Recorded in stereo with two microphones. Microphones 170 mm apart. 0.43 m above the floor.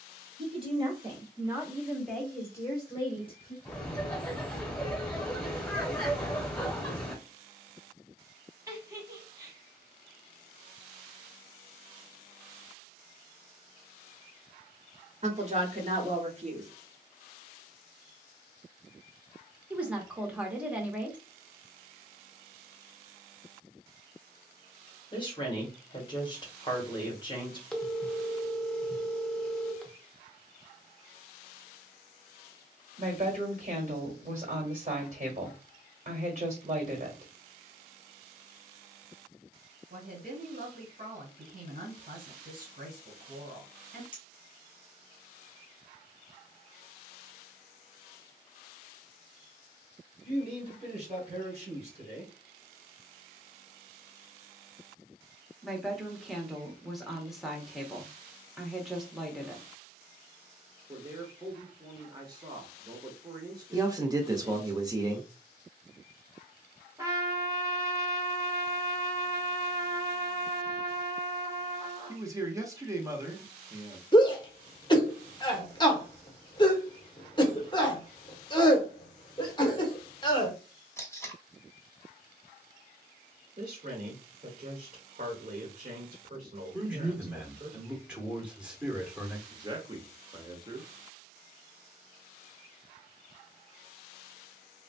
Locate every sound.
0.4 s a woman speaking: 35° right (ahead or behind), 1.4 m; by 3.5 s 35° left (ahead or behind), 1.3 m
3.6 s laughter: 10° left (ahead or behind), 1.4 m
8.7 s a giggle: 20° right (ahead or behind), 1.1 m
15.2 s a woman speaking: 40° right (ahead or behind), 1.1 m
19.7 s a woman speaking: 5° right (ahead or behind), 0.9 m
25.1 s a woman speaking: 25° left (ahead or behind), 1.4 m
27.7 s a phone ringing: 5° left (ahead or behind), 0.7 m
33.0 s a woman speaking: 50° right (ahead or behind), 1.3 m
39.9 s a woman speaking: 50° right (ahead or behind), 1.5 m
44.1 s a clink: 30° left (ahead or behind), 1.3 m
50.2 s a man speaking: 40° right (ahead or behind), 1.7 m
55.6 s a woman speaking: centre (ahead or behind), 0.8 m
60.9 s a man speaking: 25° right (ahead or behind), 0.8 m
63.7 s a man speaking: 20° right (ahead or behind), 0.8 m
67.0 s a trumpet: 15° right (ahead or behind), 1.2 m
72.1 s a man speaking: 20° right (ahead or behind), 0.8 m
74.1 s a shout: 25° left (ahead or behind), 0.9 m
81.0 s tape being pulled: 15° left (ahead or behind), 1.1 m
83.6 s a woman speaking: 50° right (ahead or behind), 1.2 m
86.7 s a man speaking: 5° right (ahead or behind), 1.2 m
89.5 s a man speaking: 25° right (ahead or behind), 0.8 m